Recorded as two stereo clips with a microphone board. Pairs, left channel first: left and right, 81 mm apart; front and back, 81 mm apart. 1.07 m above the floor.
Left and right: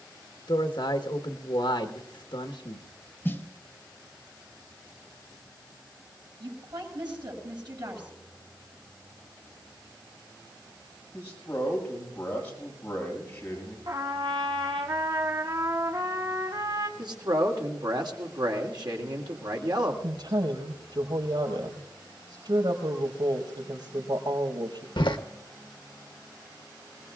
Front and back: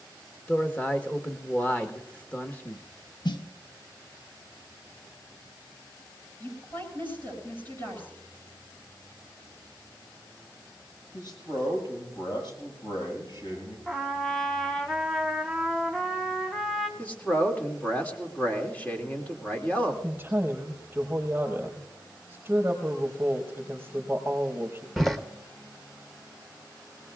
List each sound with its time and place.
0.5 s a man speaking: 70° left, 1.3 m
3.2 s a snare drum: 25° left, 1.0 m
6.4 s a woman speaking: 60° right, 8.5 m
11.1 s a man speaking: 20° left, 6 m
13.9 s a trumpet: 85° right, 1.4 m
17.0 s a man speaking: 70° right, 2.5 m
20.0 s a woman speaking: 115° right, 5.5 m
25.0 s a door slam: 90° left, 0.9 m